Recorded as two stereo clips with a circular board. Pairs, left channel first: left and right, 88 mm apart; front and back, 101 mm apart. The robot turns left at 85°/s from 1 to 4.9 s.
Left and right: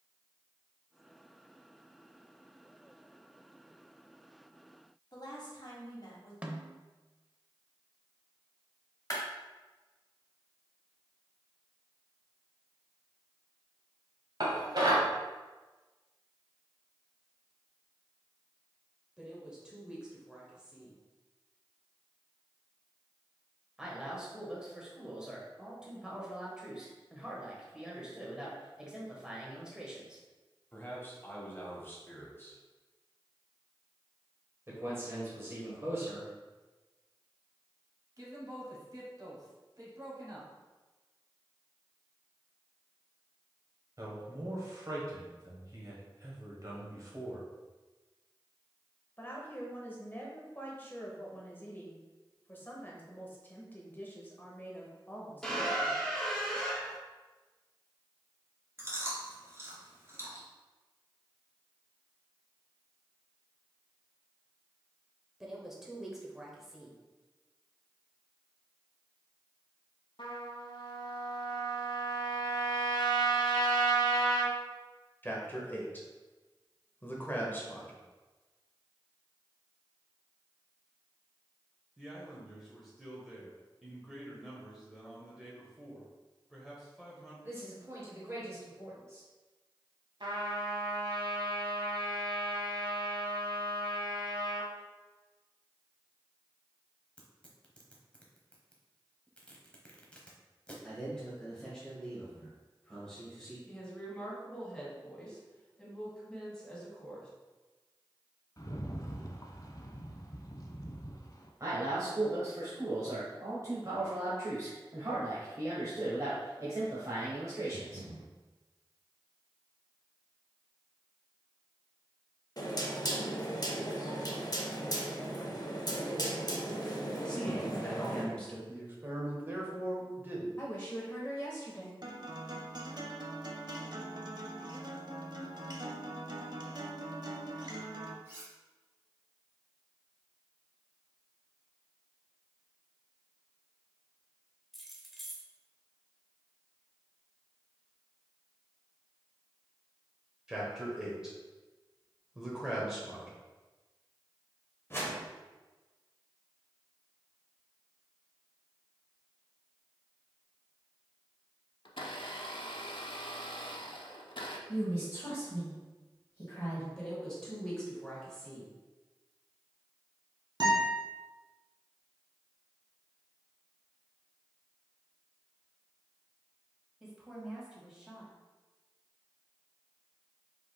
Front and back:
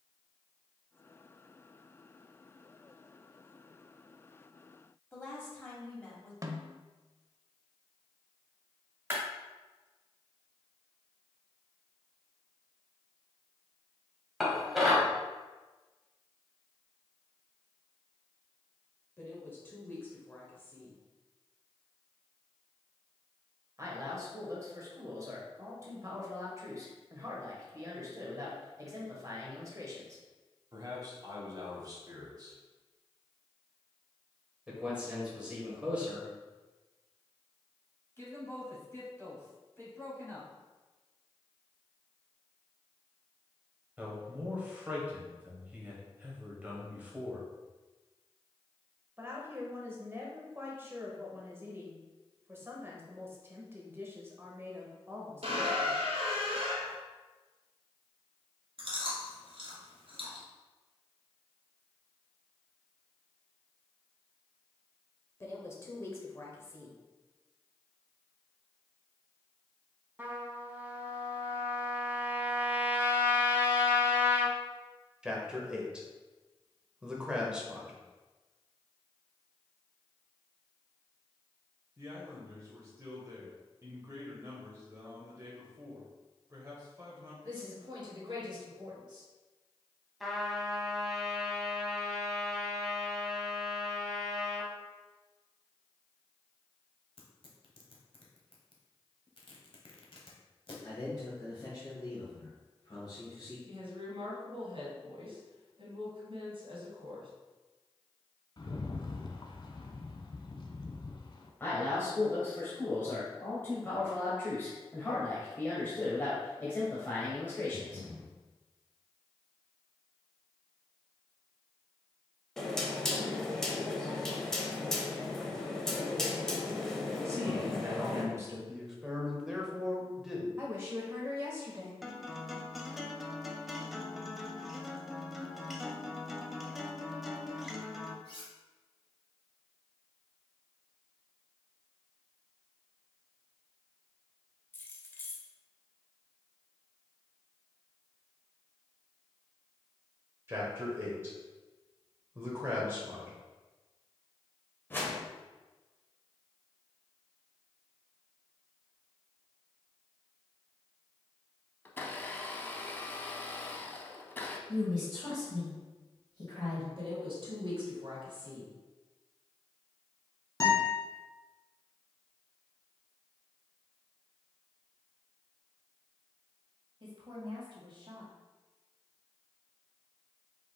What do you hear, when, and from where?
5.1 s a woman speaking: 65° left, 1.7 m
6.4 s a snare drum: 155° right, 0.5 m
9.1 s a clap: 125° left, 1.4 m
14.4 s dishes clattering: 90° right, 1.3 m
19.2 s a woman speaking: 25° right, 1.1 m
23.8 s a man speaking: 165° right, 1.3 m
30.7 s a man speaking: 150° left, 1.4 m
34.7 s a man speaking: 110° right, 1.7 m
38.2 s a man speaking: 55° right, 1.6 m
44.0 s a man speaking: 110° right, 1.3 m
49.2 s a woman speaking: 135° left, 0.9 m
55.4 s a squeak: 170° left, 1.0 m
58.8 s chewing: 150° right, 1.5 m
65.4 s a woman speaking: 10° right, 0.9 m
70.2 s a trumpet: 110° left, 0.8 m
75.2 s a man speaking: 115° left, 0.9 m
82.0 s a man speaking: 170° right, 1.0 m
87.4 s a woman speaking: 140° right, 1.7 m
90.2 s a trumpet: 90° right, 0.9 m
97.2 s tearing paper: 15° left, 0.9 m
100.8 s a man speaking: 15° left, 1.4 m
103.7 s a woman speaking: 170° left, 1.9 m
108.6 s a rattle: 45° left, 0.6 m
111.6 s a man speaking: 60° right, 1.2 m
117.7 s breathing: 90° right, 0.8 m
122.6 s knocking: 85° left, 0.8 m
127.2 s a man speaking: 160° left, 1.2 m
128.7 s a man speaking: 100° right, 1.0 m
130.6 s a woman speaking: 130° left, 1.1 m
132.0 s a guitar: 90° right, 0.6 m
138.2 s cutlery clinking: 30° right, 1.8 m
144.7 s keys jangling: 5° right, 0.7 m
150.5 s a man speaking: 160° right, 1.0 m
154.9 s a whoosh: 55° left, 0.9 m
161.8 s a blender: 70° left, 0.5 m
164.7 s a woman speaking: 35° left, 2 m
167.0 s a woman speaking: 170° left, 1.9 m
170.6 s a guitar: 60° right, 1.5 m
177.0 s a woman speaking: 170° right, 1.7 m